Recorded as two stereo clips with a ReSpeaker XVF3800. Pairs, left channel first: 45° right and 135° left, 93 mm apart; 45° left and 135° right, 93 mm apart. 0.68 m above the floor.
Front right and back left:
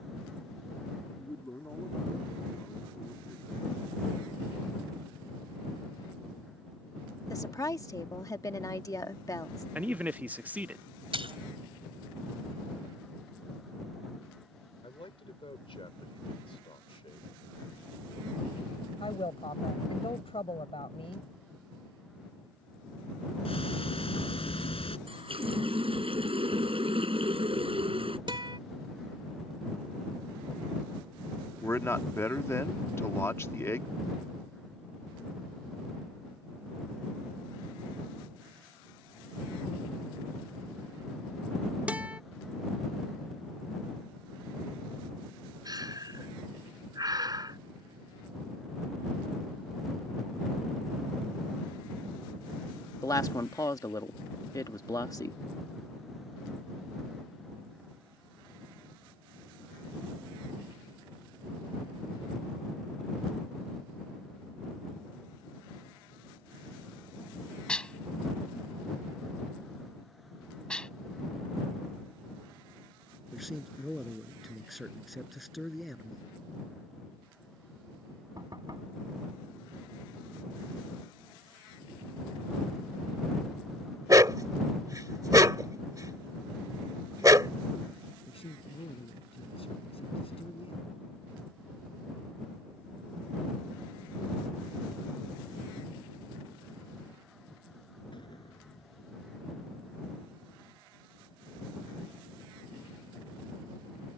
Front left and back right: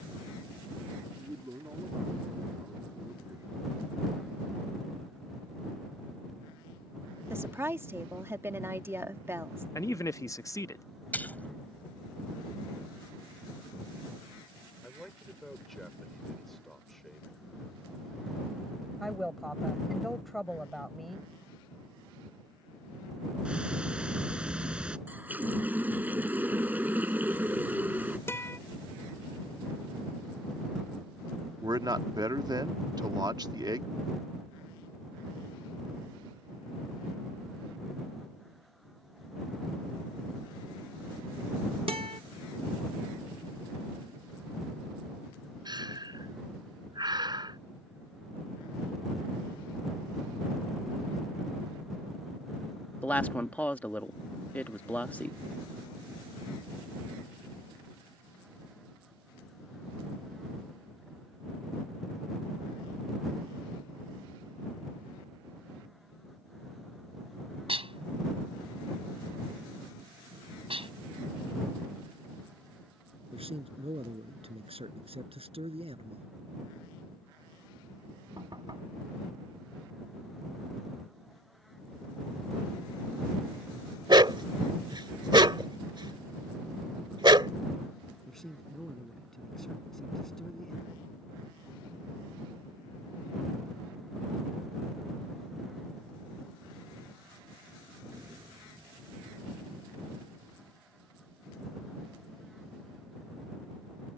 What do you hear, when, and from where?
1.2 s a man speaking: 95° right
7.3 s a woman speaking: 85° right
9.8 s a man speaking: 75° left
11.1 s a splash: 115° left
14.8 s a man speaking: 45° right
19.0 s a woman speaking: 45° right
23.4 s ticking: 55° right
25.1 s a running tap: 150° left
28.3 s a guitar: 105° left
31.6 s a man speaking: 105° right
41.9 s a guitar: 150° right
45.6 s breathing: straight behind
53.0 s a woman speaking: 20° right
67.7 s dishes clattering: 125° right
73.3 s a man speaking: 135° right
78.4 s knocking: straight behind
84.1 s a dog barking: 175° right
88.3 s a man speaking: 40° right
98.1 s an explosion: 80° right